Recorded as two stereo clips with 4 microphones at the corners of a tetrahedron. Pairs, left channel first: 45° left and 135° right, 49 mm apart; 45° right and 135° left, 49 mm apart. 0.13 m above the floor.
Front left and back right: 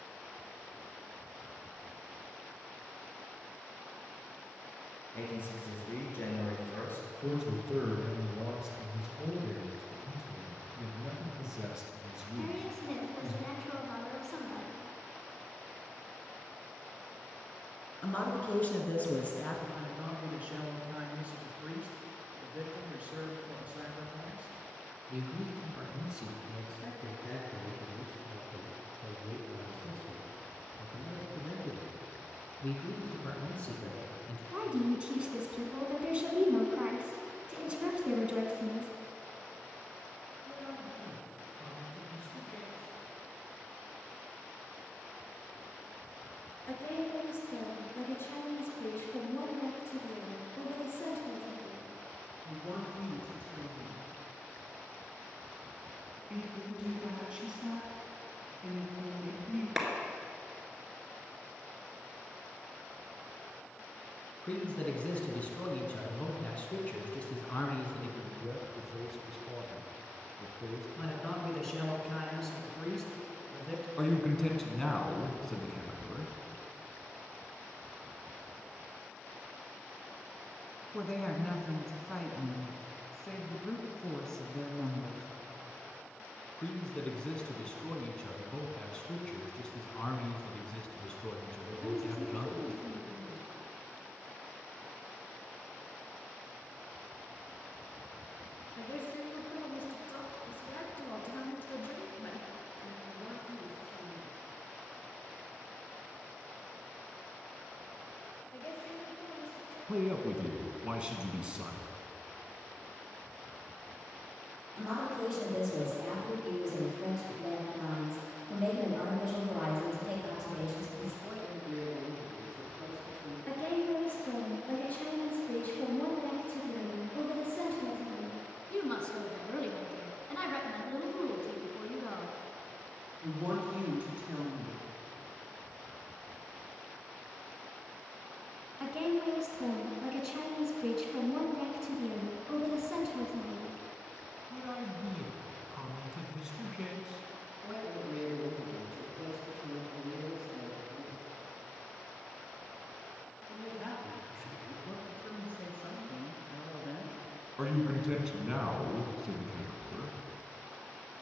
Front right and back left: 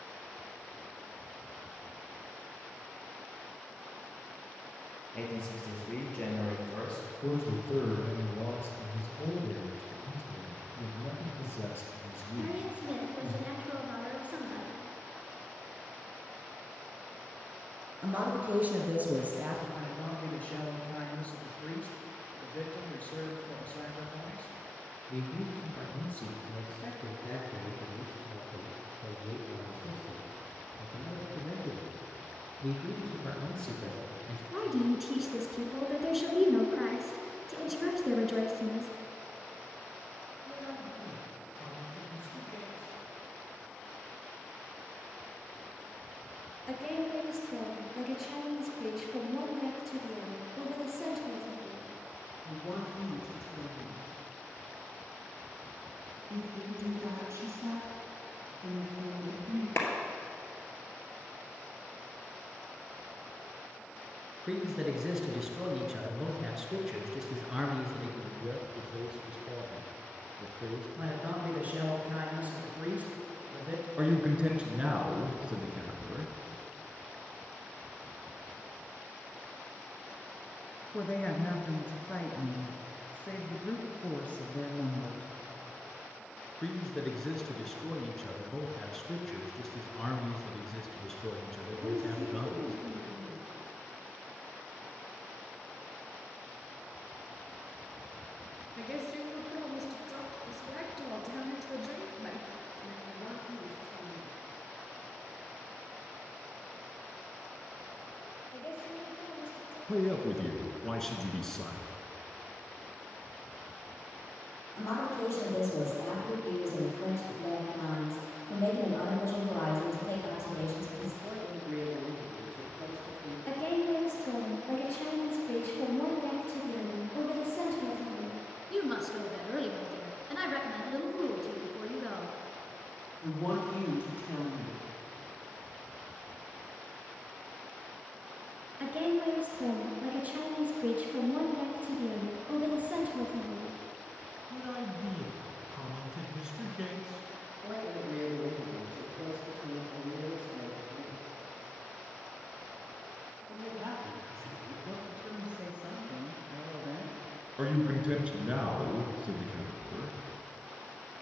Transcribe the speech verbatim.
eighteen sixty-three, January first. George the Third had lost his old heirs to Italy, yet nothing possessed in his youth. Harriet Smith was His the natural mother of somebody. A modification of this was asked upon a concrete showing current use of the priest, the victim who served for a sacrifice. The Greek Parnassi had expected that day in which the weight was tested, but the Lord prevented it. The Greek Parnassi read, and why do you teach this people that there shall be no Christ, to interrupt their rejoicings? A game day was played, like a Chinese bridge, from one wreck to the other, over the centuries of war. The one huge traitor. You couldn't do that, she said. And you couldn't with me. Creeds that exist to destroy each other both have scriptures, just as armies that exist. Yet the face was falling. The face might it not be the show of kindness of the priest, the victim? Are you content now? Said the caterpillar. For they have nothing to fight me with, save the brute force of their numbers. Creeds that exist to destroy each other both have scriptures, just as armies that exist to destroy each other both have guns. I guess your little girl must have dropped this rag doll down into the drain pipe. I am the one huge traitor. I guess your little girl must have dropped. Play up with you. Why should you be silent? A modification of this was aptly used in the French botanical lines for making an artificial horizon to take observations from the slightly agreeable interview took place between. A game day was played, like a Chinese bridge, from one wreck to the other, over the centuries of war. You must go to bed early, my dear, and I recommend a little gruel to you before you go. We want you to tell me. A game day was played, like a Chinese bridge, from one wreck to the other, over the centuries of war. Good idea, commented Mister Jakes. Slightly agreeable interview took place between Cornelius Smith and. What will happen, said he. Well, determined to say something, at all events. Are you content now? Said the caterpillar.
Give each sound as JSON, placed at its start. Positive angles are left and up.
{"t": 5.1, "sound": "a man speaking", "azimuth_deg": 20, "distance_m": 2.5}
{"t": 7.2, "sound": "a man speaking", "azimuth_deg": -65, "distance_m": 1.7}
{"t": 12.4, "sound": "a woman speaking", "azimuth_deg": 115, "distance_m": 1.5}
{"t": 18.0, "sound": "a woman speaking", "azimuth_deg": 95, "distance_m": 1.5}
{"t": 19.7, "sound": "a man speaking", "azimuth_deg": -85, "distance_m": 1.6}
{"t": 25.1, "sound": "a man speaking", "azimuth_deg": -75, "distance_m": 1.5}
{"t": 26.5, "sound": "a man speaking", "azimuth_deg": -15, "distance_m": 1.7}
{"t": 32.6, "sound": "a man speaking", "azimuth_deg": 10, "distance_m": 1.8}
{"t": 34.5, "sound": "a woman speaking", "azimuth_deg": -145, "distance_m": 1.1}
{"t": 40.5, "sound": "a man speaking", "azimuth_deg": -20, "distance_m": 2.5}
{"t": 46.7, "sound": "a woman speaking", "azimuth_deg": 50, "distance_m": 2.0}
{"t": 52.5, "sound": "a woman speaking", "azimuth_deg": -15, "distance_m": 2.0}
{"t": 56.3, "sound": "a woman speaking", "azimuth_deg": 145, "distance_m": 3.0}
{"t": 59.8, "sound": "a clap", "azimuth_deg": -50, "distance_m": 1.5}
{"t": 64.4, "sound": "a man speaking", "azimuth_deg": 65, "distance_m": 1.3}
{"t": 68.2, "sound": "a man speaking", "azimuth_deg": 140, "distance_m": 1.1}
{"t": 71.0, "sound": "a man speaking", "azimuth_deg": 120, "distance_m": 1.8}
{"t": 74.0, "sound": "a man speaking", "azimuth_deg": 115, "distance_m": 1.1}
{"t": 80.9, "sound": "a woman speaking", "azimuth_deg": -25, "distance_m": 1.1}
{"t": 86.6, "sound": "a man speaking", "azimuth_deg": 20, "distance_m": 1.1}
{"t": 91.8, "sound": "a woman speaking", "azimuth_deg": 130, "distance_m": 2.5}
{"t": 98.8, "sound": "a woman speaking", "azimuth_deg": 45, "distance_m": 1.6}
{"t": 103.0, "sound": "a woman speaking", "azimuth_deg": -50, "distance_m": 3.0}
{"t": 108.5, "sound": "a woman speaking", "azimuth_deg": 0, "distance_m": 2.5}
{"t": 109.9, "sound": "a man speaking", "azimuth_deg": -110, "distance_m": 1.2}
{"t": 114.8, "sound": "a woman speaking", "azimuth_deg": -60, "distance_m": 4.0}
{"t": 121.2, "sound": "a man speaking", "azimuth_deg": 175, "distance_m": 1.5}
{"t": 123.5, "sound": "a woman speaking", "azimuth_deg": -5, "distance_m": 2.5}
{"t": 128.7, "sound": "a woman speaking", "azimuth_deg": 45, "distance_m": 1.3}
{"t": 133.2, "sound": "a woman speaking", "azimuth_deg": -80, "distance_m": 2.0}
{"t": 138.8, "sound": "a woman speaking", "azimuth_deg": 150, "distance_m": 1.4}
{"t": 144.5, "sound": "a man speaking", "azimuth_deg": 175, "distance_m": 1.3}
{"t": 147.6, "sound": "a man speaking", "azimuth_deg": 165, "distance_m": 1.7}
{"t": 153.5, "sound": "a man speaking", "azimuth_deg": 135, "distance_m": 2.0}
{"t": 154.8, "sound": "a woman speaking", "azimuth_deg": 80, "distance_m": 1.8}
{"t": 157.6, "sound": "a man speaking", "azimuth_deg": 160, "distance_m": 1.2}